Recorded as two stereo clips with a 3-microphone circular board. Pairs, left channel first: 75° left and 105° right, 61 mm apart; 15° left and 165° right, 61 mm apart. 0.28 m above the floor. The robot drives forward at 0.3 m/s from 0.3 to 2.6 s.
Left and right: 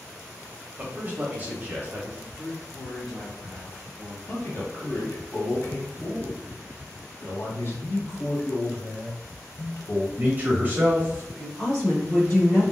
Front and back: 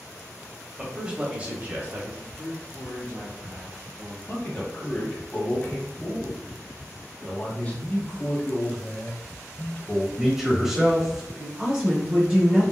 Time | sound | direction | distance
0.8 | a man speaking | 105° right | 1.0 m
2.2 | a man speaking | 165° left | 1.0 m
4.3 | a man speaking | 70° left | 1.4 m
10.2 | a man speaking | 95° right | 1.1 m
11.6 | a woman speaking | 135° left | 1.9 m